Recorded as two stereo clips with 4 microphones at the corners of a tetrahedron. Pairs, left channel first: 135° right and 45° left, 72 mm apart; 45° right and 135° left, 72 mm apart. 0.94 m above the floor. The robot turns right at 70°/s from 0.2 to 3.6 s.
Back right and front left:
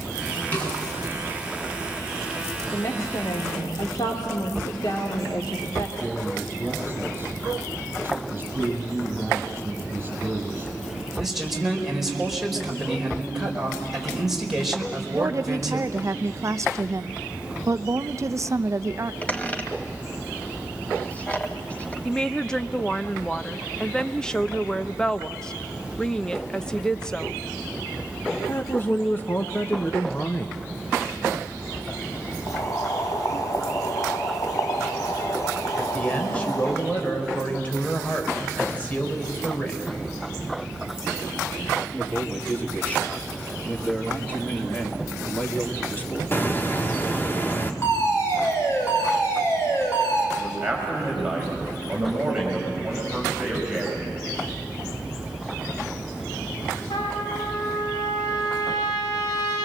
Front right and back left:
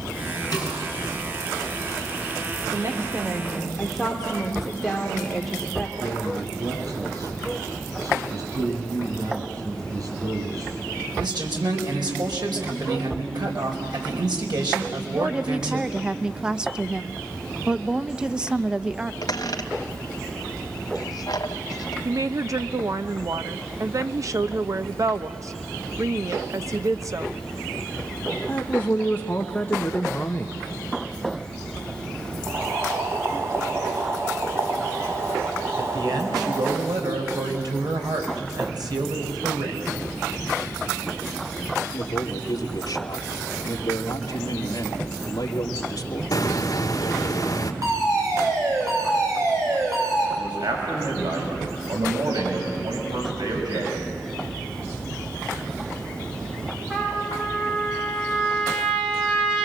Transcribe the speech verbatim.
The next generation, I saw someone sit down on the edge of the factory. This gentleman and his whole ship's company had been cut off at the instigation of Lord had retired to have me clasped to him, while it bore me to the summit of the ark. He made her drink the wine and water, and then he showed her where the bell was, ringing it as he did so. That was when he was hard fat and living high. At the end, she wrote a letter according to her heart and sealed it with her ring. The bullet is a good shot. If there are not too many men, you might be able to dispose. It was after midnight on the morning of the first day of the day.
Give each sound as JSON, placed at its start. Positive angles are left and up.
{"t": 0.5, "sound": "a snare drum", "azimuth_deg": -70, "distance_m": 8.0}
{"t": 2.7, "sound": "a woman speaking", "azimuth_deg": 165, "distance_m": 2.5}
{"t": 6.0, "sound": "a man speaking", "azimuth_deg": 105, "distance_m": 9.0}
{"t": 11.2, "sound": "a man speaking", "azimuth_deg": 130, "distance_m": 5.0}
{"t": 15.2, "sound": "a woman speaking", "azimuth_deg": 65, "distance_m": 0.7}
{"t": 19.2, "sound": "a squeak", "azimuth_deg": -65, "distance_m": 1.9}
{"t": 22.1, "sound": "a woman speaking", "azimuth_deg": 150, "distance_m": 0.7}
{"t": 28.5, "sound": "a man speaking", "azimuth_deg": -95, "distance_m": 1.1}
{"t": 32.5, "sound": "boiling", "azimuth_deg": -175, "distance_m": 4.5}
{"t": 35.8, "sound": "a man speaking", "azimuth_deg": 155, "distance_m": 4.5}
{"t": 41.9, "sound": "a man speaking", "azimuth_deg": -70, "distance_m": 2.5}
{"t": 46.3, "sound": "a hiss", "azimuth_deg": -75, "distance_m": 1.9}
{"t": 47.8, "sound": "a fire alarm", "azimuth_deg": 175, "distance_m": 6.5}
{"t": 50.4, "sound": "a man speaking", "azimuth_deg": 125, "distance_m": 5.5}
{"t": 56.9, "sound": "a trumpet", "azimuth_deg": -145, "distance_m": 7.5}